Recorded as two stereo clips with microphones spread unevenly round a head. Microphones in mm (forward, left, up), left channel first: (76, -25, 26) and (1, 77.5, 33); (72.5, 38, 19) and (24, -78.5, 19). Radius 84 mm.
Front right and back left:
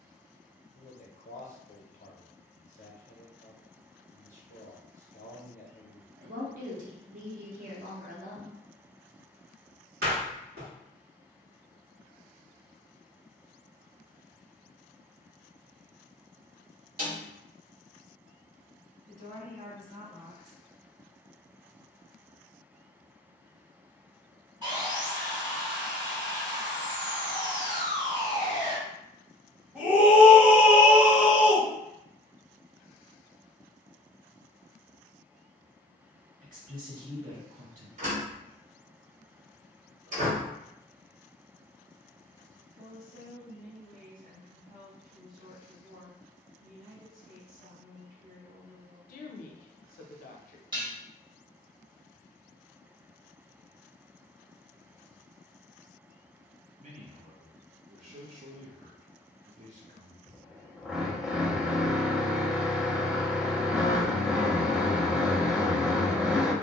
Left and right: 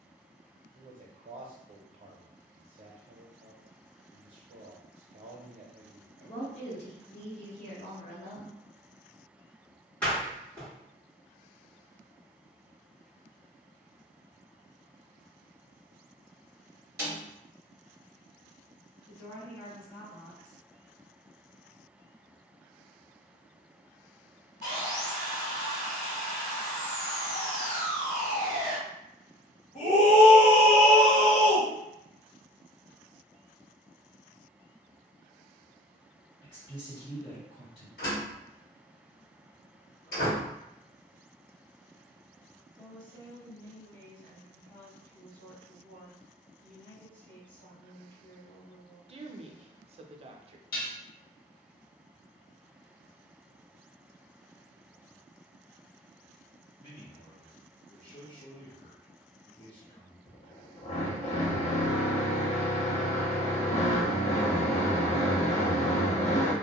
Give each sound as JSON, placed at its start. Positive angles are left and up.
{"t": 0.7, "sound": "a man speaking", "azimuth_deg": -85, "distance_m": 0.6}
{"t": 6.2, "sound": "a woman speaking", "azimuth_deg": 115, "distance_m": 0.9}
{"t": 10.0, "sound": "a door slam", "azimuth_deg": 150, "distance_m": 1.3}
{"t": 17.0, "sound": "a snare drum", "azimuth_deg": 180, "distance_m": 1.4}
{"t": 19.1, "sound": "a woman speaking", "azimuth_deg": 145, "distance_m": 1.2}
{"t": 24.6, "sound": "sawing", "azimuth_deg": 95, "distance_m": 1.3}
{"t": 29.8, "sound": "a scream", "azimuth_deg": 45, "distance_m": 1.1}
{"t": 36.4, "sound": "a woman speaking", "azimuth_deg": 125, "distance_m": 1.8}
{"t": 38.0, "sound": "a door slam", "azimuth_deg": 105, "distance_m": 1.0}
{"t": 42.8, "sound": "a woman speaking", "azimuth_deg": 125, "distance_m": 1.8}
{"t": 49.1, "sound": "a woman speaking", "azimuth_deg": -70, "distance_m": 0.5}
{"t": 50.7, "sound": "dishes clattering", "azimuth_deg": 70, "distance_m": 1.0}
{"t": 56.8, "sound": "a man speaking", "azimuth_deg": 115, "distance_m": 0.6}
{"t": 60.3, "sound": "a drill", "azimuth_deg": 40, "distance_m": 0.7}